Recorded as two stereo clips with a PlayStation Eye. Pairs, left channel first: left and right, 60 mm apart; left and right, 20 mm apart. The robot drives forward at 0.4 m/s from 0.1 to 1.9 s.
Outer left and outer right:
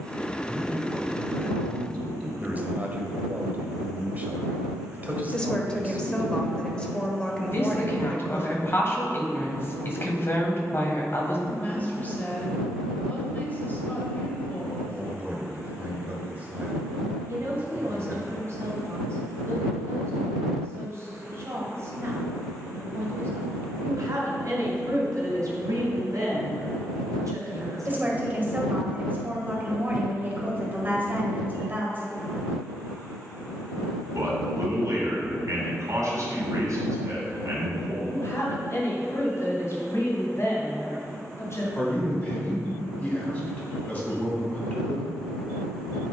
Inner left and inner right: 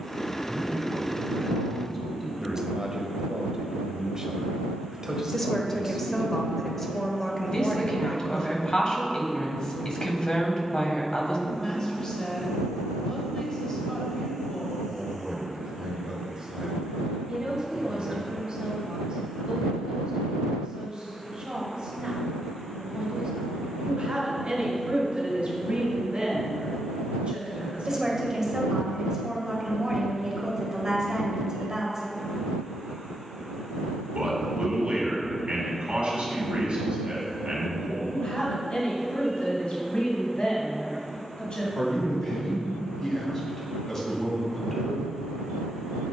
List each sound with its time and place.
0.5 s a man speaking: 10° left (ahead or behind), 1.2 m
2.4 s a man speaking: 30° right (ahead or behind), 1.1 m
5.3 s a woman speaking: 15° left (ahead or behind), 1.0 m
7.5 s a woman speaking: 40° left (ahead or behind), 1.6 m
11.5 s a woman speaking: 30° left (ahead or behind), 1.6 m
14.8 s a man speaking: 25° right (ahead or behind), 1.2 m
17.3 s a woman speaking: 50° right (ahead or behind), 1.9 m
23.8 s a woman speaking: 65° right (ahead or behind), 2.5 m
27.9 s a woman speaking: 30° right (ahead or behind), 1.7 m
34.1 s a man speaking: 60° right (ahead or behind), 2.5 m
38.0 s a woman speaking: 50° left (ahead or behind), 2 m
41.8 s a man speaking: 25° left (ahead or behind), 2.5 m